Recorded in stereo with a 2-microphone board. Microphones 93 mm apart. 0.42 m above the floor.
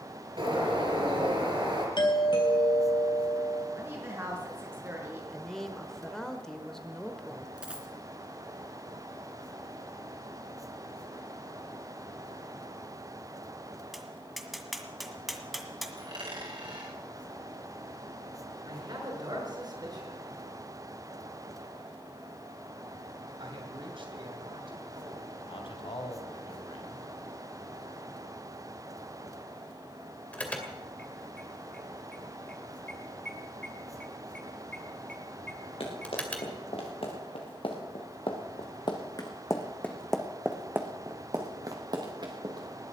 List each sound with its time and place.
0.4 s a bird: 60° right (ahead or behind), 4.5 m
2.0 s a doorbell: 55° left (ahead or behind), 3.5 m
3.8 s a woman speaking: 30° right (ahead or behind), 3.5 m
5.3 s a woman speaking: 5° left (ahead or behind), 1.2 m
7.6 s a dropped coin: 10° right (ahead or behind), 2.5 m
13.9 s tapping: centre (ahead or behind), 1.7 m
16.0 s a dropped coin: 50° right (ahead or behind), 4.5 m
18.7 s a man speaking: 50° right (ahead or behind), 5.5 m
23.4 s a man speaking: 60° right (ahead or behind), 3 m
25.4 s a man speaking: 65° left (ahead or behind), 2.5 m
30.3 s an alarm: 15° left (ahead or behind), 2.5 m
35.8 s running footsteps: 85° left, 5 m; by 42.7 s 55° right (ahead or behind), 3.5 m